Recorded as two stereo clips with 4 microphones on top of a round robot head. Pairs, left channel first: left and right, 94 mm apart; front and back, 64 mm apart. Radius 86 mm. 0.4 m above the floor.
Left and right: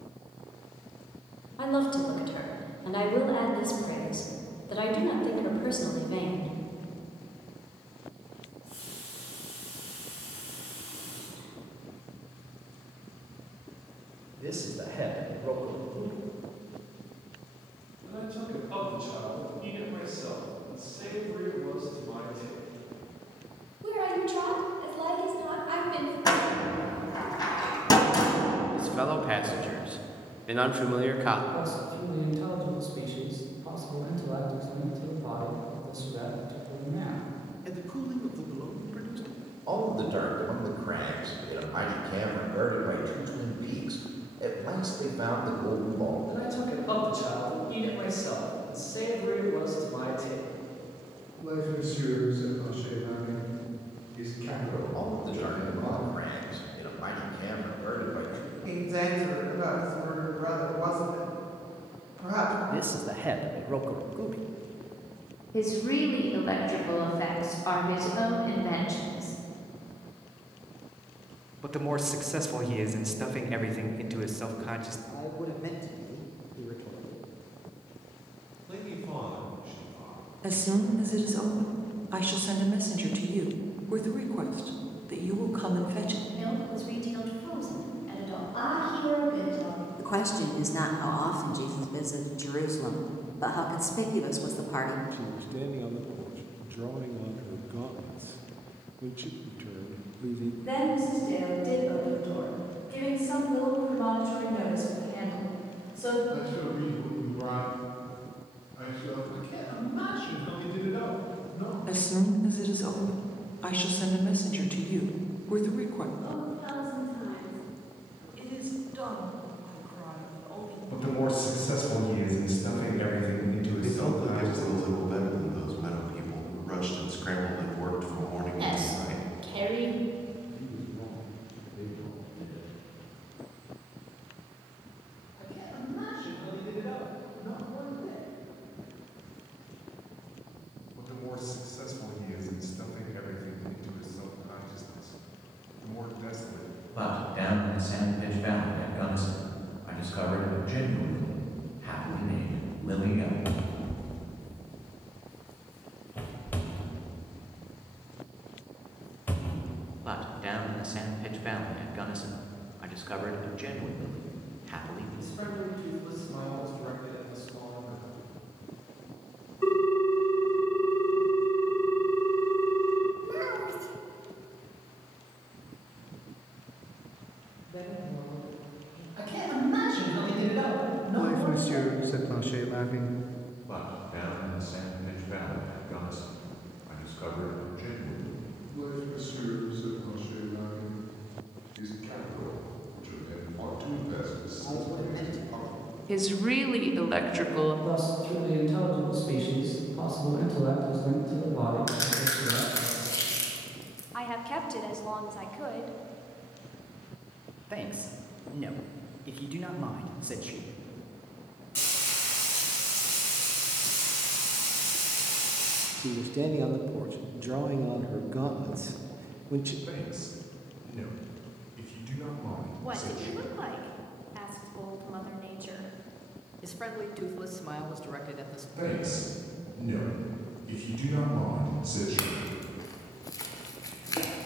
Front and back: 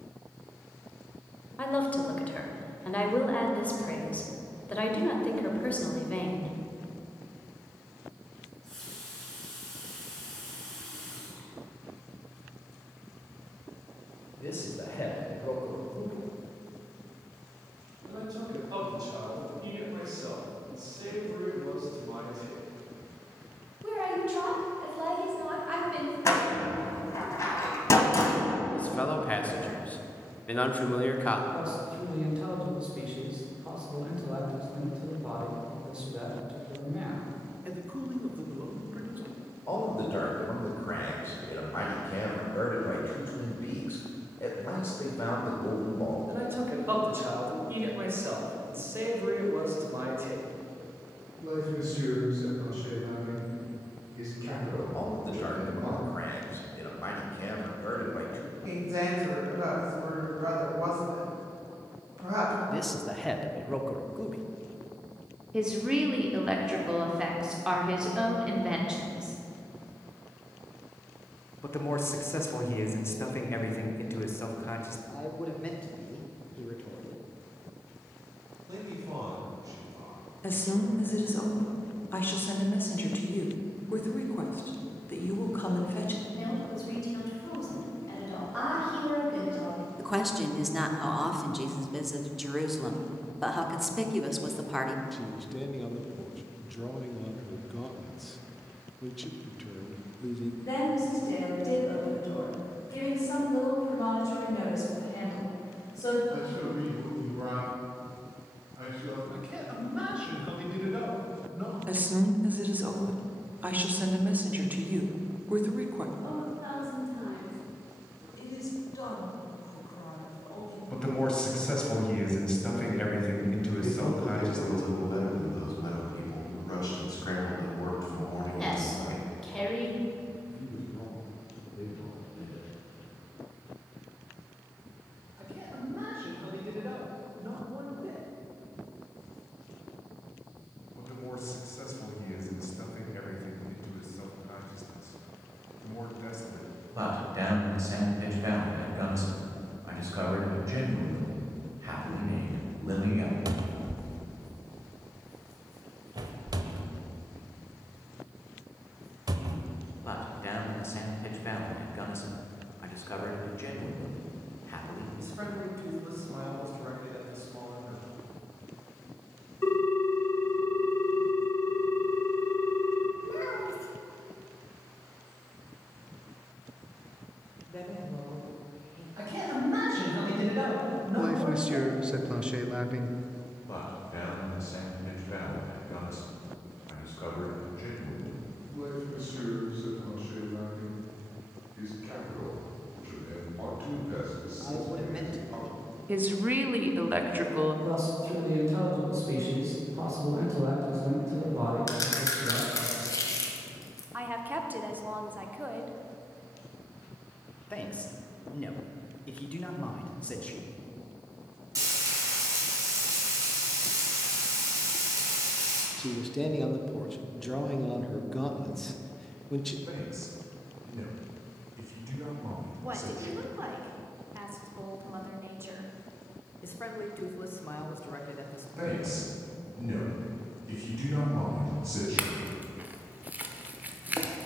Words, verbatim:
I love to look at her, and I will add this praise, that I do not think her personally vain. This is the head of Rocco. When I took it of the child, eat it myself, and savory it was to my taste. Where are you, John? As light as not, I've been. His fellow passengers, an unfamiliar colony. Possibly intelligible species, possible intellect is linked to the body of this or that particular man. And the cooling of the globe produced it. All of the dark among the crags, in a mighty cavern guarded by two twin peaks. At last they found the golden ball. Then I took it of the child and eat it myself, and savory it was to my table. Life ensues at Rocher-Marie is capital. All of the dark among the crags, in a mighty cavern guarded by two. King's answer about his murdered brother, wasn't it? Perhaps this is the head of Rocco Gubi. His really electrical effects are his own inventions. But the more successful he is in stuffing everything into his self-conscious. I would have meant to be, he retorted. Lady Fawn, she thought. As soon as it is over, I shall send a messenger to you with a request that you will come and fetch it. Milk was retailed frozen at a dollar. Ah, hero good dog. The question is not how often Jesus visited Jerusalem, but how conspicuous was the party. She was standing on the porch, drawing on her gauntlets, when Chip returned, leaving. Then Missus Dale did open the door, giving some little premonitory notice with a candle. So I shall read what you brought. I shall. I can't imagine how they did it out. No. As soon as it is over, I shall send a messenger to you with a request. Oh, a thousand times. It is done. But the more successful he is in stuffing everything into his self-conscious. It felt a little better than those meadow people who rushed and scrambled and worked from morning to night. Yes, Carrie. He was wrong. They told me that. I can't imagine how they did it out. Not one bit. But the more successful he is in stuffing everything into his self-consciousness, the more desolate. But down in the Sandpitch Valley at Gunston, I discovered a genuinely happily named Lily Elm. But down in the Sandpitch Valley at Gunnison, I discovered a genuinely happily. His friendly, toothless smile was directed at the small river. Monsieur, said Planchet, laughing. But down in the Sandpitch Valley at Gunnison, I discovered a genuine. Life, Monsieur, said Planchet, laughing, is capital, which have far too pessimists. I would have meant to. Is really electrical. Thus, through the intelligible species, possible intellect is linked to the body. I have kept it as long as I could. Thanks. No, if you do not mind, said she. She was standing on the porch, drawing on her gauntlets, when she... Thanks. No, if you do not mind. What did he look like? Asked old Mother Nature. His friendly, toothless smile was directed at the... Thanks. No, if you do not mind, said she.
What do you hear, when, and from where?
1.6 s a woman speaking: 65° left, 1.6 m
8.4 s a running tap: 85° left, 3 m
14.4 s a man speaking: 40° right, 1.7 m
18.0 s a man speaking: 170° right, 3 m
23.8 s a woman speaking: 110° right, 2.5 m
26.2 s a door slam: 45° left, 2 m
28.7 s a man speaking: 25° right, 0.9 m
31.5 s a man speaking: 110° right, 1.8 m
37.6 s a man speaking: 175° right, 1.3 m
39.7 s a man speaking: 55° right, 1.5 m
46.3 s a man speaking: 135° left, 2 m
51.4 s a man speaking: 160° right, 3 m
54.9 s a man speaking: 50° left, 1.9 m
58.6 s a woman speaking: 140° right, 2.5 m
62.7 s a man speaking: 80° right, 0.8 m
65.5 s a woman speaking: 110° left, 0.9 m
71.6 s a man speaking: 5° right, 1.0 m
75.1 s a man speaking: 55° left, 0.9 m
78.7 s a man speaking: 165° right, 2 m
80.4 s a woman speaking: 30° right, 1.1 m
86.3 s a woman speaking: 30° left, 2.5 m
88.5 s a woman speaking: 110° left, 2 m
90.0 s a woman speaking: 95° left, 1.0 m
95.1 s a man speaking: 85° right, 0.7 m
100.6 s a woman speaking: 25° left, 2.5 m
106.3 s a man speaking: 155° left, 2 m
109.3 s a man speaking: 110° left, 2.5 m
111.9 s a woman speaking: 145° left, 1.0 m
116.2 s a woman speaking: 145° left, 3.5 m
118.4 s a woman speaking: 20° right, 1.8 m
120.9 s a man speaking: 80° left, 2.5 m
123.8 s a man speaking: 20° left, 3 m
128.6 s a woman speaking: 80° right, 1.7 m
130.5 s a man speaking: 70° left, 2.5 m
135.4 s a man speaking: 140° left, 1.2 m
140.9 s a man speaking: 45° left, 2 m
146.9 s a man speaking: 155° left, 2.5 m
153.4 s a cupboard door: 165° left, 0.6 m
160.1 s a man speaking: 15° right, 1.3 m
165.2 s a man speaking: 140° left, 3 m
169.6 s a ringtone: 35° left, 0.6 m
173.2 s a child speaking: 40° right, 1.1 m
177.7 s a woman speaking: 70° left, 1.4 m
179.2 s a man speaking: 135° right, 2.5 m
181.2 s a man speaking: 125° left, 0.8 m
183.7 s a man speaking: 40° left, 1.4 m
188.7 s a man speaking: 115° right, 2.5 m
194.6 s a man speaking: 110° left, 1.6 m
196.1 s a woman speaking: 175° right, 0.9 m
197.8 s a man speaking: 175° left, 1.9 m
201.9 s a crack: 35° left, 1.4 m
204.1 s a woman speaking: 160° left, 0.9 m
207.7 s a man speaking: 35° right, 1.0 m
211.8 s frying: 155° left, 3.5 m
216.0 s a man speaking: 75° right, 0.8 m
219.8 s a man speaking: 170° right, 1.6 m
222.8 s a woman speaking: 150° right, 1.1 m
226.6 s a man speaking: 10° left, 1.1 m
228.8 s a man speaking: 130° right, 3.5 m
232.2 s a clink: 125° left, 0.9 m